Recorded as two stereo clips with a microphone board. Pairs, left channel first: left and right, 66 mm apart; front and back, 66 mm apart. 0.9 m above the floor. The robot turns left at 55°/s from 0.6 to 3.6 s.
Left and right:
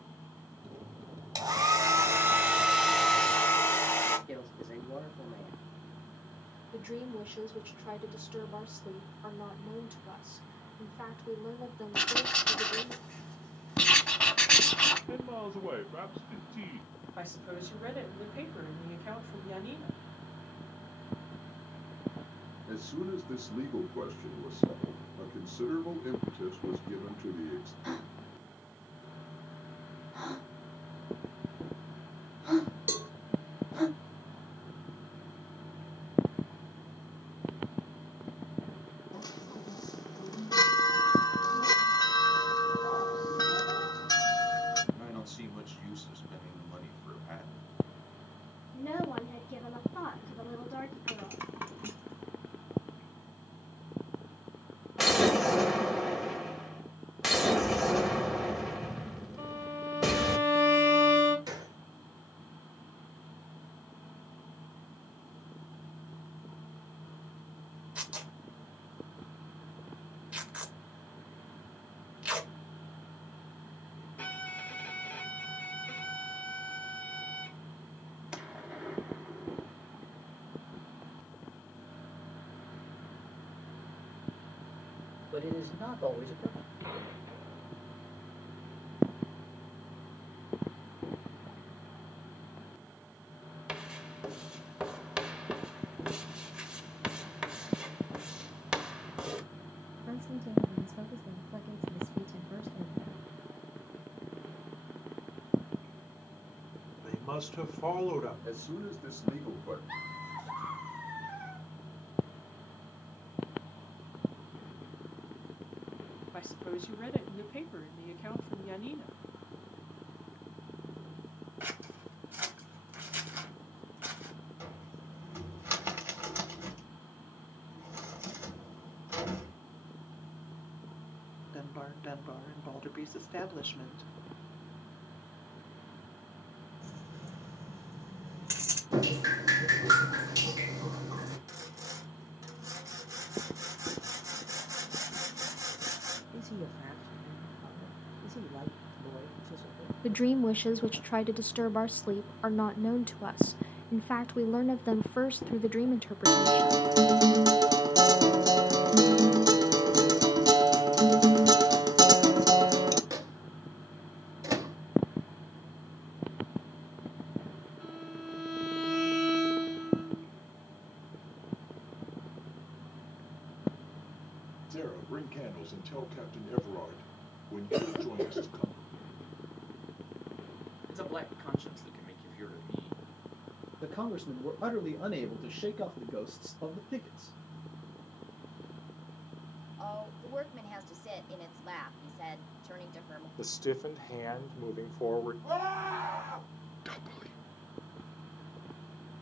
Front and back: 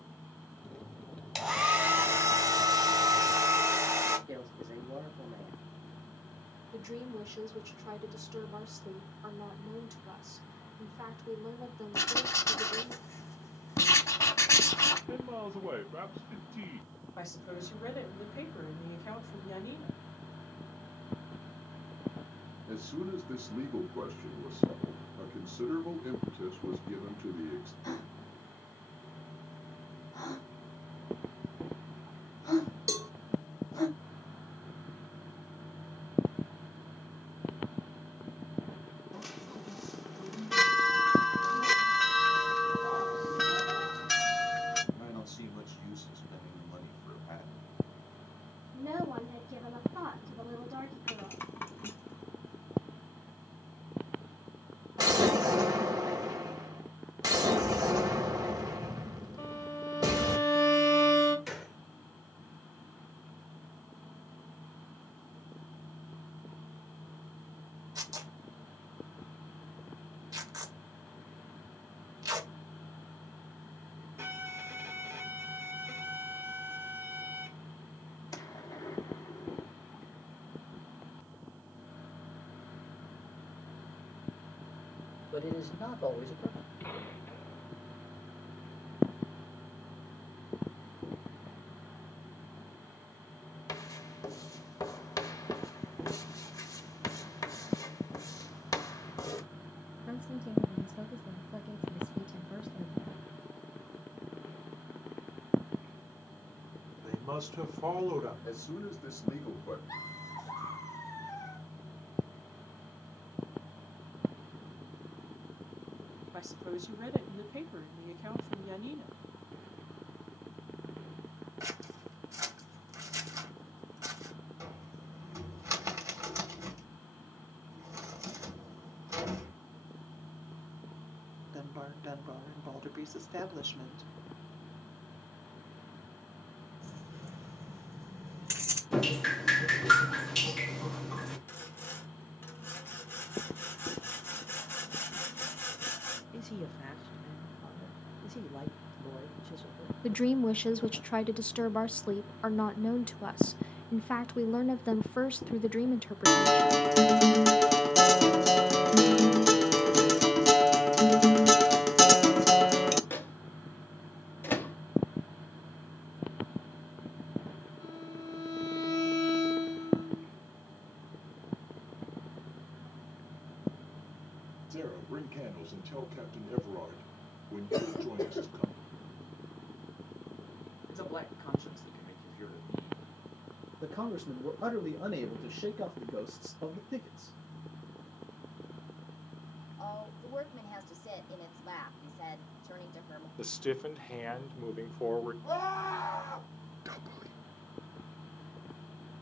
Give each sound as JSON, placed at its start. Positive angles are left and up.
{"t": 1.4, "sound": "a hair dryer", "azimuth_deg": -90, "distance_m": 2.0}
{"t": 4.3, "sound": "a man speaking", "azimuth_deg": 170, "distance_m": 1.7}
{"t": 6.7, "sound": "a woman speaking", "azimuth_deg": -155, "distance_m": 2.5}
{"t": 11.9, "sound": "writing", "azimuth_deg": 15, "distance_m": 1.2}
{"t": 15.1, "sound": "a man speaking", "azimuth_deg": -145, "distance_m": 0.9}
{"t": 17.2, "sound": "a woman speaking", "azimuth_deg": -35, "distance_m": 4.0}
{"t": 22.7, "sound": "a man speaking", "azimuth_deg": -135, "distance_m": 2.0}
{"t": 27.8, "sound": "a gasp", "azimuth_deg": -15, "distance_m": 5.0}
{"t": 32.9, "sound": "a cowbell", "azimuth_deg": -145, "distance_m": 0.9}
{"t": 39.1, "sound": "a chime", "azimuth_deg": 90, "distance_m": 0.7}
{"t": 44.9, "sound": "a man speaking", "azimuth_deg": -5, "distance_m": 3.5}
{"t": 48.7, "sound": "a woman speaking", "azimuth_deg": 145, "distance_m": 2.5}
{"t": 51.1, "sound": "a rattle", "azimuth_deg": -45, "distance_m": 1.3}
{"t": 55.0, "sound": "an explosion", "azimuth_deg": 180, "distance_m": 1.8}
{"t": 59.4, "sound": "a violin", "azimuth_deg": -40, "distance_m": 2.0}
{"t": 61.5, "sound": "a gunshot", "azimuth_deg": -95, "distance_m": 2.5}
{"t": 68.0, "sound": "tearing paper", "azimuth_deg": -160, "distance_m": 2.0}
{"t": 74.2, "sound": "a violin", "azimuth_deg": 145, "distance_m": 0.9}
{"t": 78.3, "sound": "a gunshot", "azimuth_deg": -15, "distance_m": 1.9}
{"t": 85.3, "sound": "a man speaking", "azimuth_deg": -35, "distance_m": 3.0}
{"t": 86.8, "sound": "a gunshot", "azimuth_deg": -50, "distance_m": 2.5}
{"t": 93.7, "sound": "writing", "azimuth_deg": -15, "distance_m": 1.2}
{"t": 100.1, "sound": "a woman speaking", "azimuth_deg": -115, "distance_m": 1.1}
{"t": 107.0, "sound": "a man speaking", "azimuth_deg": -170, "distance_m": 2.5}
{"t": 108.4, "sound": "a man speaking", "azimuth_deg": -40, "distance_m": 4.0}
{"t": 109.9, "sound": "laughter", "azimuth_deg": -25, "distance_m": 5.5}
{"t": 116.3, "sound": "a woman speaking", "azimuth_deg": 155, "distance_m": 1.4}
{"t": 121.6, "sound": "scissors", "azimuth_deg": -150, "distance_m": 1.7}
{"t": 124.6, "sound": "a cupboard door", "azimuth_deg": -145, "distance_m": 3.0}
{"t": 131.5, "sound": "a woman speaking", "azimuth_deg": 150, "distance_m": 1.5}
{"t": 136.8, "sound": "keys jangling", "azimuth_deg": -140, "distance_m": 2.0}
{"t": 138.9, "sound": "dripping", "azimuth_deg": -85, "distance_m": 1.7}
{"t": 141.5, "sound": "sawing", "azimuth_deg": -55, "distance_m": 2.0}
{"t": 146.3, "sound": "a man speaking", "azimuth_deg": -85, "distance_m": 1.0}
{"t": 150.0, "sound": "a woman speaking", "azimuth_deg": 50, "distance_m": 0.5}
{"t": 156.2, "sound": "a guitar", "azimuth_deg": -95, "distance_m": 0.8}
{"t": 163.1, "sound": "a microwave", "azimuth_deg": -60, "distance_m": 1.1}
{"t": 167.8, "sound": "a violin", "azimuth_deg": -10, "distance_m": 5.0}
{"t": 174.7, "sound": "a man speaking", "azimuth_deg": 165, "distance_m": 1.8}
{"t": 177.7, "sound": "a cough", "azimuth_deg": -20, "distance_m": 5.0}
{"t": 180.9, "sound": "a man speaking", "azimuth_deg": -5, "distance_m": 5.0}
{"t": 183.8, "sound": "a man speaking", "azimuth_deg": -160, "distance_m": 1.3}
{"t": 189.8, "sound": "a woman speaking", "azimuth_deg": -10, "distance_m": 1.3}
{"t": 193.4, "sound": "a man speaking", "azimuth_deg": 75, "distance_m": 0.8}
{"t": 195.4, "sound": "a scream", "azimuth_deg": -45, "distance_m": 4.5}
{"t": 196.8, "sound": "whispering", "azimuth_deg": 170, "distance_m": 0.7}